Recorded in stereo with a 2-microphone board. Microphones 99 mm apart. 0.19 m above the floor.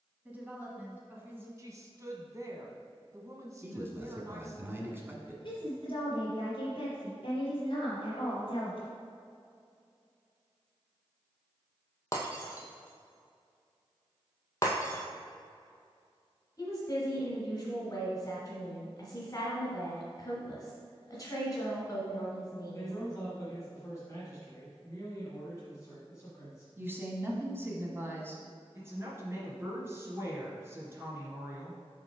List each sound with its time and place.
0.2 s a woman speaking: 15° right (ahead or behind), 1.6 m; by 1.5 s 20° right (ahead or behind), 2.5 m
1.6 s a woman speaking: 30° right (ahead or behind), 1.2 m
3.6 s a man speaking: 25° right (ahead or behind), 1.3 m
5.4 s a woman speaking: 50° left (ahead or behind), 2.5 m
12.1 s breaking glass: 30° left (ahead or behind), 1.4 m
16.6 s a woman speaking: 35° left (ahead or behind), 1.6 m
22.7 s a man speaking: 30° left (ahead or behind), 1.7 m
26.8 s a woman speaking: 25° right (ahead or behind), 1.4 m
28.8 s a woman speaking: 25° right (ahead or behind), 2.5 m